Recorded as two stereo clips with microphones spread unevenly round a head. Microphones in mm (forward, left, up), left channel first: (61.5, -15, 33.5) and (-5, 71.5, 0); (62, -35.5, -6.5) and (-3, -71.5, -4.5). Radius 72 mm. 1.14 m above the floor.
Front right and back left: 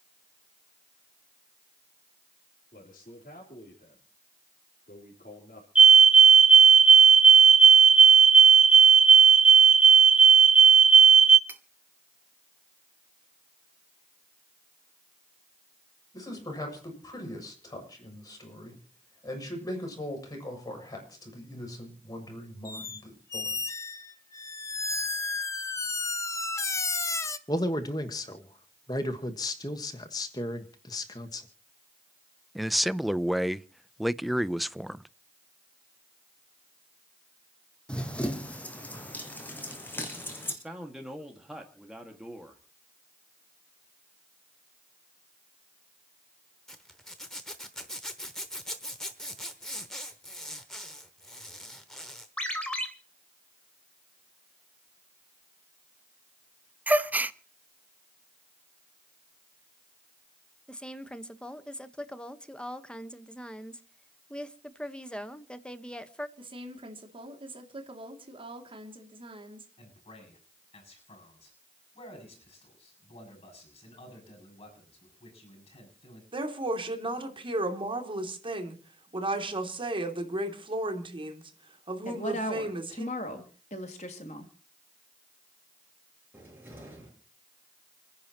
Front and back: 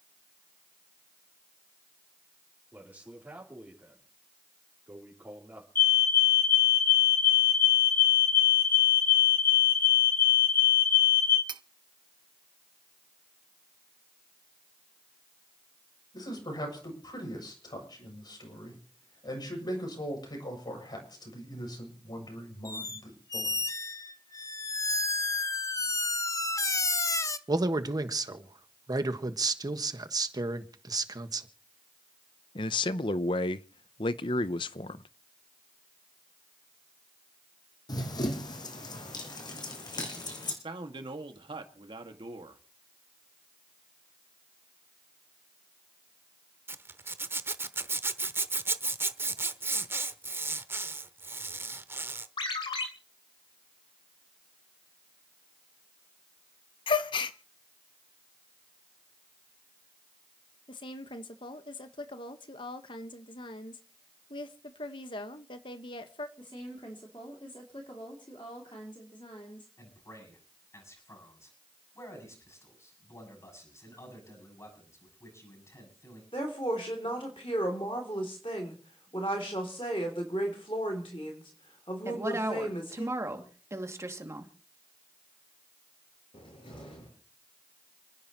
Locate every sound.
2.7 s a man speaking: 90° right, 3.5 m
5.8 s a fire alarm: 80° left, 1.4 m
11.5 s cutlery clinking: 150° right, 0.5 m
16.1 s a man speaking: 5° left, 7 m
22.6 s a squeak: 5° right, 0.9 m
27.5 s a man speaking: 120° right, 1.5 m
32.5 s a man speaking: 45° left, 0.6 m
37.9 s running footsteps: 15° left, 2.5 m
40.6 s a man speaking: 145° right, 1.9 m
46.7 s a zipper: 115° right, 0.9 m
52.4 s a ringtone: 25° left, 3 m
56.9 s a gasp: 45° left, 0.7 m
60.7 s a woman speaking: 35° left, 1.3 m
66.4 s a woman speaking: 90° left, 2.5 m
69.8 s a man speaking: 20° right, 7 m
76.3 s a woman speaking: 85° left, 3 m
82.0 s a woman speaking: 100° right, 2.5 m
86.3 s a cupboard door: 55° left, 7 m